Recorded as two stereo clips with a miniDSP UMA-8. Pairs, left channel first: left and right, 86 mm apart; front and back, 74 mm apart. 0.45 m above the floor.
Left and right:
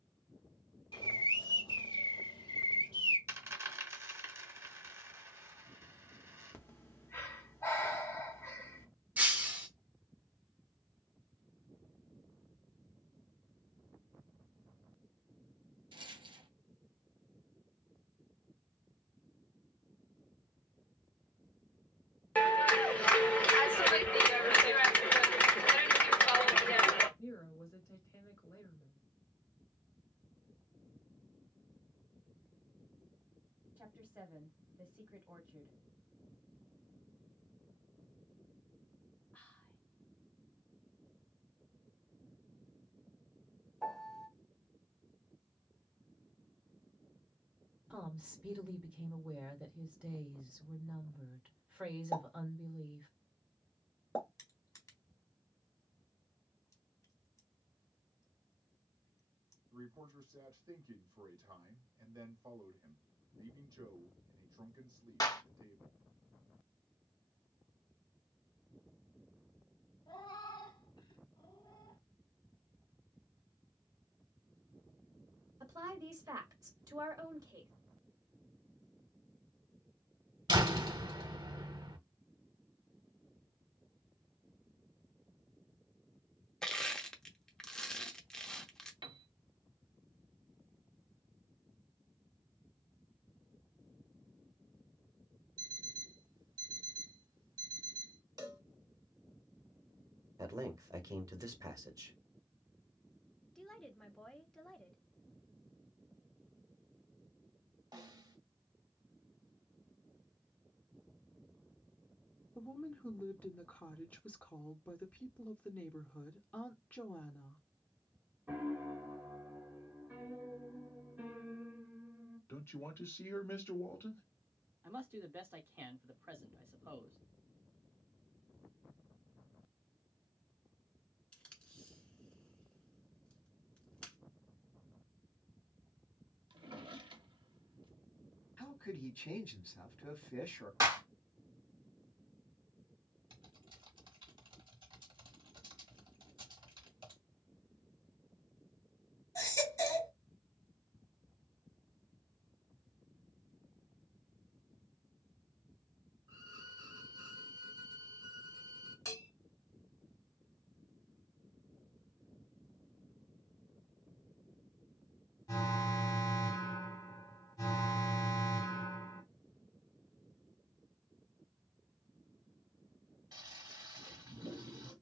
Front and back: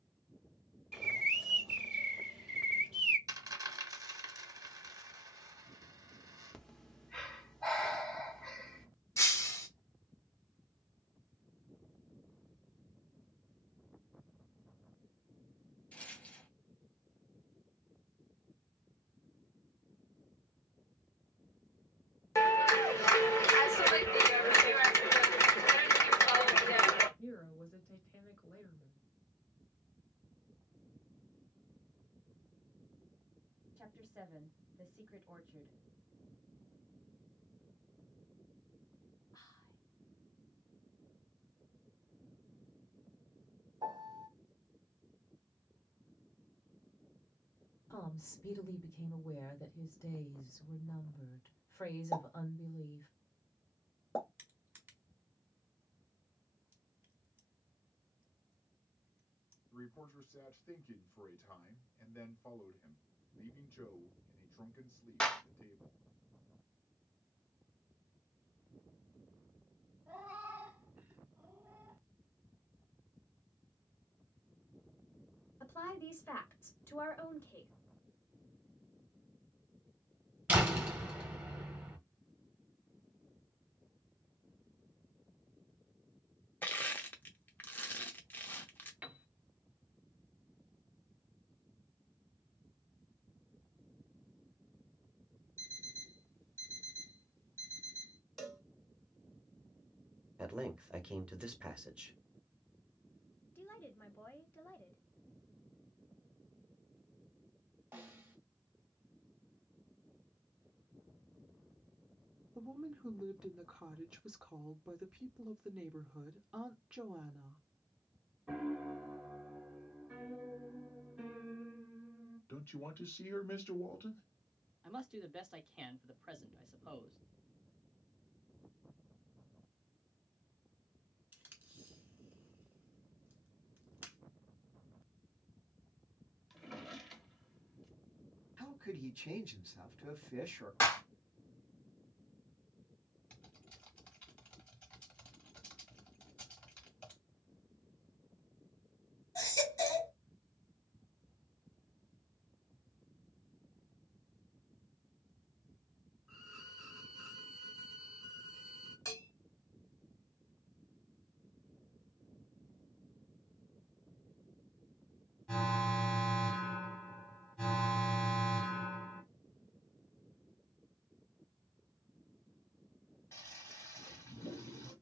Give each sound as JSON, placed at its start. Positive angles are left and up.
{"t": 0.9, "sound": "a bird", "azimuth_deg": 100, "distance_m": 1.1}
{"t": 3.3, "sound": "a dropped coin", "azimuth_deg": -145, "distance_m": 0.7}
{"t": 6.5, "sound": "breathing", "azimuth_deg": 70, "distance_m": 0.8}
{"t": 9.2, "sound": "breaking glass", "azimuth_deg": -25, "distance_m": 0.8}
{"t": 15.9, "sound": "a rattle", "azimuth_deg": -75, "distance_m": 0.6}
{"t": 22.4, "sound": "a clap", "azimuth_deg": 25, "distance_m": 1.0}
{"t": 27.2, "sound": "a woman speaking", "azimuth_deg": 55, "distance_m": 1.7}
{"t": 33.8, "sound": "a woman speaking", "azimuth_deg": -130, "distance_m": 1.2}
{"t": 39.3, "sound": "whispering", "azimuth_deg": 20, "distance_m": 1.6}
{"t": 43.8, "sound": "a piano", "azimuth_deg": 175, "distance_m": 0.6}
{"t": 47.9, "sound": "a woman speaking", "azimuth_deg": -20, "distance_m": 1.8}
{"t": 52.1, "sound": "a pop", "azimuth_deg": 35, "distance_m": 1.2}
{"t": 54.4, "sound": "crushing", "azimuth_deg": 125, "distance_m": 1.1}
{"t": 59.7, "sound": "a man speaking", "azimuth_deg": -60, "distance_m": 1.6}
{"t": 65.2, "sound": "a clap", "azimuth_deg": 70, "distance_m": 0.7}
{"t": 70.1, "sound": "a cat meowing", "azimuth_deg": 110, "distance_m": 1.1}
{"t": 75.6, "sound": "a woman speaking", "azimuth_deg": -55, "distance_m": 1.9}
{"t": 80.5, "sound": "a door slam", "azimuth_deg": -110, "distance_m": 1.6}
{"t": 86.6, "sound": "crushing", "azimuth_deg": 20, "distance_m": 0.7}
{"t": 89.0, "sound": "a piano", "azimuth_deg": -110, "distance_m": 0.6}
{"t": 95.6, "sound": "an alarm clock", "azimuth_deg": -55, "distance_m": 1.5}
{"t": 98.4, "sound": "a cowbell", "azimuth_deg": -85, "distance_m": 1.9}
{"t": 100.4, "sound": "a man speaking", "azimuth_deg": -110, "distance_m": 1.1}
{"t": 103.5, "sound": "a woman speaking", "azimuth_deg": 15, "distance_m": 0.9}
{"t": 107.9, "sound": "a snare drum", "azimuth_deg": -120, "distance_m": 1.2}
{"t": 112.5, "sound": "a woman speaking", "azimuth_deg": 115, "distance_m": 0.7}
{"t": 118.5, "sound": "a piano", "azimuth_deg": -115, "distance_m": 1.3}
{"t": 122.5, "sound": "a man speaking", "azimuth_deg": 45, "distance_m": 1.4}
{"t": 124.8, "sound": "a man speaking", "azimuth_deg": -110, "distance_m": 0.8}
{"t": 131.3, "sound": "tape being pulled", "azimuth_deg": 150, "distance_m": 1.4}
{"t": 136.5, "sound": "a drawer", "azimuth_deg": -90, "distance_m": 0.8}
{"t": 138.6, "sound": "a man speaking", "azimuth_deg": 130, "distance_m": 1.4}
{"t": 140.8, "sound": "a clap", "azimuth_deg": -50, "distance_m": 1.8}
{"t": 143.3, "sound": "typing on a keyboard", "azimuth_deg": -75, "distance_m": 1.3}
{"t": 149.3, "sound": "a baby crying", "azimuth_deg": 40, "distance_m": 1.4}
{"t": 156.3, "sound": "a violin", "azimuth_deg": -95, "distance_m": 1.7}
{"t": 159.1, "sound": "a bell", "azimuth_deg": 40, "distance_m": 1.6}
{"t": 165.5, "sound": "an alarm", "azimuth_deg": 70, "distance_m": 1.6}
{"t": 173.3, "sound": "a toilet flushing", "azimuth_deg": -50, "distance_m": 1.9}